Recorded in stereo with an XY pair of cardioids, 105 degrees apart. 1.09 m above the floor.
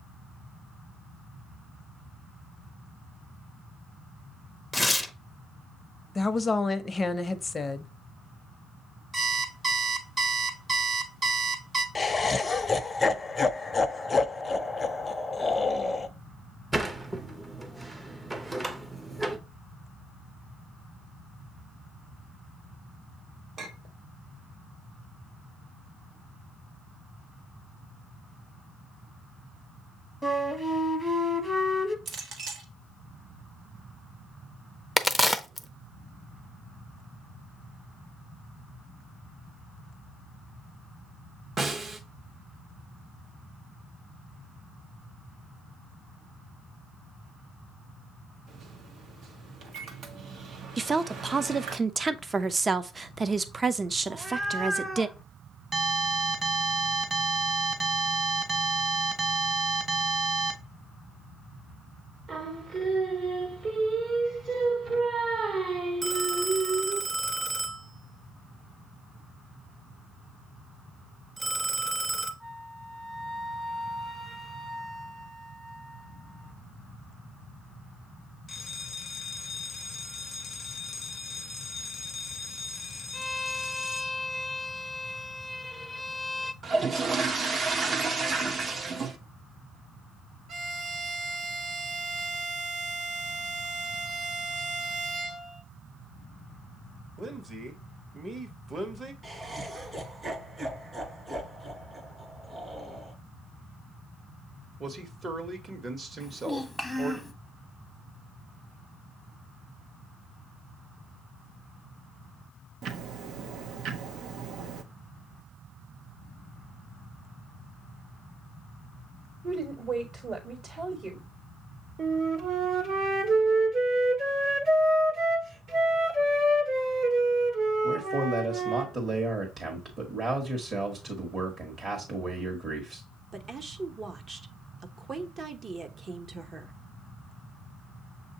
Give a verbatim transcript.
That was all Aunt Hannah had said. He felt a positive contempt for herself that his presence should affect her as it did. Flimsy? Me, flimsy? Was he thoroughly convinced himself? Or... You didn't wait to let me tell you. Wherefore let us not delay our attempt, but rouse yourselves to the work and cast away your griefs. But as she watched, a quaint idea came to her.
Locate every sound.
4.7 s tearing paper: 5° left, 0.6 m
6.2 s a woman speaking: 30° left, 0.6 m
9.1 s an alarm clock: 30° right, 1.2 m
11.9 s laughter: 25° left, 0.6 m
16.7 s a sliding door: 15° right, 0.7 m
23.6 s a clink: 55° right, 1.6 m
30.2 s a flute: 5° right, 0.9 m
32.0 s a clink: 65° right, 1.2 m
35.0 s a crack: 5° left, 0.6 m
41.6 s a snare drum: 45° right, 1.1 m
48.5 s a microwave: 65° right, 1.0 m
50.8 s a woman speaking: 25° right, 0.6 m
54.1 s a cat meowing: 35° right, 1.1 m
55.7 s an alarm: 30° right, 1.7 m
62.3 s singing: 45° right, 1.5 m
66.0 s a phone ringing: 25° right, 1.6 m
72.4 s a flute: 30° right, 0.9 m
78.5 s a bell: 30° left, 0.5 m
83.1 s a violin: 5° left, 0.6 m
86.6 s a toilet flushing: 40° right, 0.8 m
90.5 s a violin: 50° right, 0.8 m
97.2 s a man speaking: 35° right, 1.1 m
99.2 s laughter: 25° right, 1.5 m
104.8 s a man speaking: 45° right, 1.4 m
106.2 s a child speaking: straight ahead, 0.8 m
112.8 s ticking: 70° right, 0.6 m
119.4 s a woman speaking: 45° right, 1.6 m
122.0 s a flute: 60° right, 1.5 m
127.8 s a man speaking: 35° right, 1.4 m
133.3 s a woman speaking: 40° right, 0.9 m